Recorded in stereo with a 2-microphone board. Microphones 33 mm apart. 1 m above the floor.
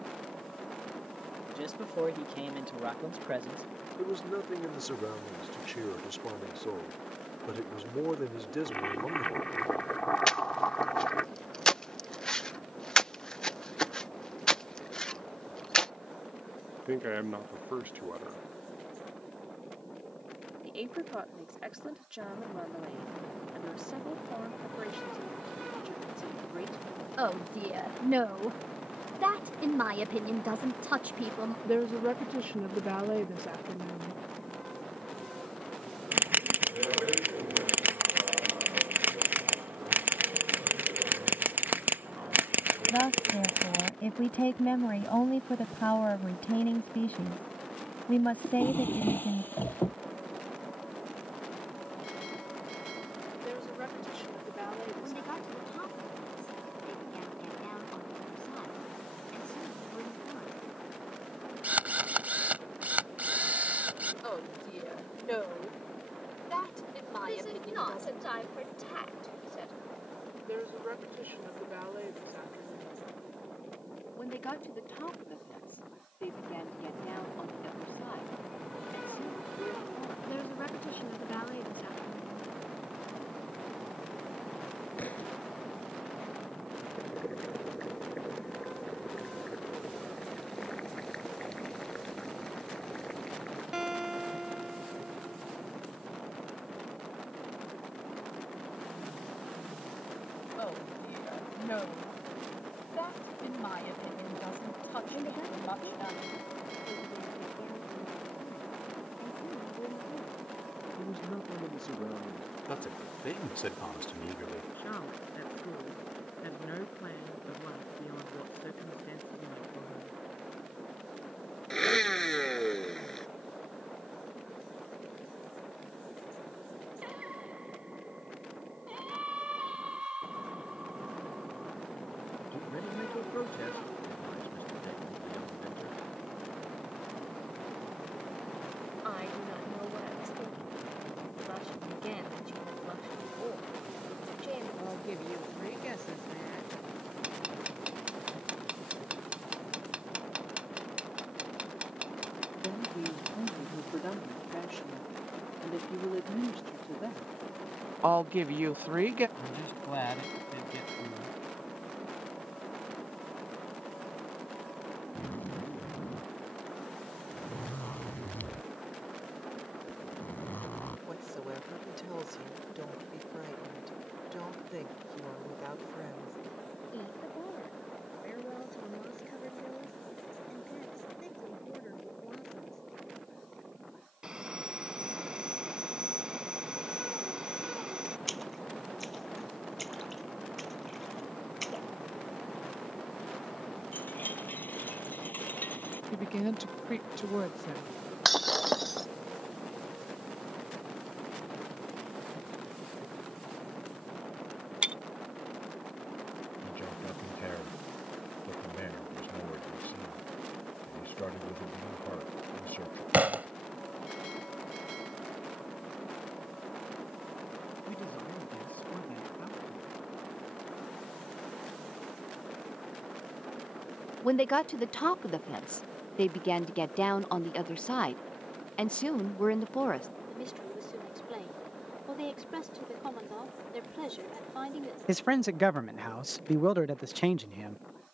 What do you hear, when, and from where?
1.6 s a man speaking: 20° right (ahead or behind); by 3.6 s 55° right (ahead or behind)
4.0 s a man speaking: 5° left (ahead or behind)
8.7 s boiling: 25° left (ahead or behind)
10.3 s breathing: 25° left (ahead or behind)
16.9 s a man speaking: 65° right (ahead or behind)
20.6 s a woman speaking: 30° right (ahead or behind)
27.2 s a woman speaking: 55° right (ahead or behind)
31.6 s a woman speaking: 60° right (ahead or behind)
36.1 s a bell: 85° right
42.9 s a woman speaking: 60° left (ahead or behind)
48.4 s a drawer: 85° left
53.4 s a woman speaking: 10° right (ahead or behind)
55.0 s a woman speaking: 35° left (ahead or behind)
61.6 s a drill: 50° right (ahead or behind)
64.2 s a woman speaking: 20° left (ahead or behind)
67.3 s a woman speaking: 20° left (ahead or behind)
70.4 s a woman speaking: 80° right
74.2 s a woman speaking: 75° left (ahead or behind)
80.3 s a woman speaking: 60° left (ahead or behind)
85.0 s a thud: 60° left (ahead or behind)
87.0 s boiling: 20° left (ahead or behind)
93.7 s a guitar: 15° right (ahead or behind)
100.6 s a woman speaking: 80° left
105.1 s a woman speaking: 70° left (ahead or behind)
111.0 s a man speaking: 20° left (ahead or behind)
112.7 s a man speaking: 50° left (ahead or behind)
114.7 s a woman speaking: 85° left
121.7 s a blender: 10° left (ahead or behind)
127.0 s singing: 35° right (ahead or behind)
132.5 s a man speaking: 70° left (ahead or behind)
139.0 s a woman speaking: 25° right (ahead or behind)
144.8 s a woman speaking: 20° left (ahead or behind)
147.2 s ticking: 35° right (ahead or behind)
152.6 s a woman speaking: centre (ahead or behind)
158.0 s a woman speaking: 70° right (ahead or behind)
159.4 s a man speaking: 70° left (ahead or behind)
165.2 s a zipper: 80° left
171.1 s a woman speaking: 5° right (ahead or behind)
176.9 s a woman speaking: 60° left (ahead or behind)
178.2 s a woman speaking: 20° left (ahead or behind)
184.2 s sawing: 25° right (ahead or behind)
188.3 s a splash: 5° left (ahead or behind)
193.9 s a chime: 80° left
196.1 s a woman speaking: 10° left (ahead or behind)
198.2 s breaking glass: 5° right (ahead or behind)
204.8 s breaking glass: 30° right (ahead or behind)
206.6 s a man speaking: 65° left (ahead or behind)
213.1 s a thud: 60° right (ahead or behind)
217.9 s a man speaking: 55° left (ahead or behind)
224.2 s a woman speaking: 40° left (ahead or behind)
230.3 s a woman speaking: 25° right (ahead or behind)
235.1 s a man speaking: centre (ahead or behind)